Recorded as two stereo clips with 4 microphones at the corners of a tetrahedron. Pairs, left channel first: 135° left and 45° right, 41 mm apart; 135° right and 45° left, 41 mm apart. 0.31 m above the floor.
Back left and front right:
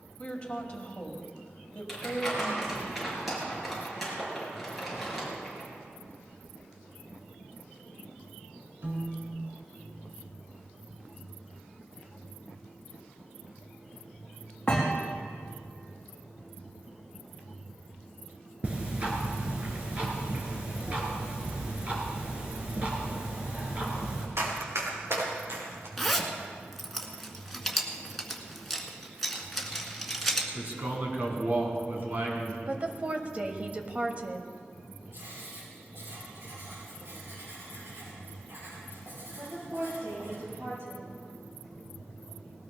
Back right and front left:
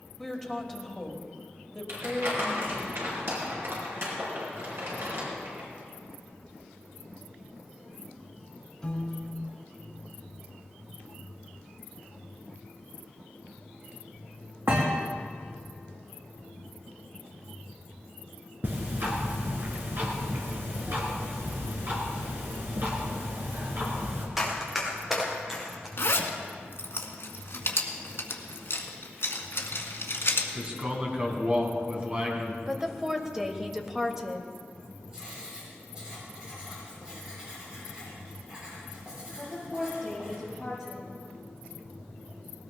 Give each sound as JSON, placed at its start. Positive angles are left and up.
{"t": 0.2, "sound": "a woman speaking", "azimuth_deg": 140, "distance_m": 1.7}
{"t": 1.9, "sound": "crumpling", "azimuth_deg": 45, "distance_m": 6.0}
{"t": 8.8, "sound": "a piano", "azimuth_deg": -65, "distance_m": 3.0}
{"t": 14.7, "sound": "a thud", "azimuth_deg": 65, "distance_m": 4.5}
{"t": 18.6, "sound": "ticking", "azimuth_deg": 10, "distance_m": 3.0}
{"t": 24.4, "sound": "running footsteps", "azimuth_deg": -40, "distance_m": 4.5}
{"t": 26.0, "sound": "a zipper", "azimuth_deg": -135, "distance_m": 1.7}
{"t": 30.5, "sound": "a man speaking", "azimuth_deg": -15, "distance_m": 3.0}
{"t": 32.7, "sound": "a woman speaking", "azimuth_deg": -30, "distance_m": 1.3}
{"t": 35.1, "sound": "writing", "azimuth_deg": -25, "distance_m": 7.5}
{"t": 39.4, "sound": "a woman speaking", "azimuth_deg": -40, "distance_m": 7.5}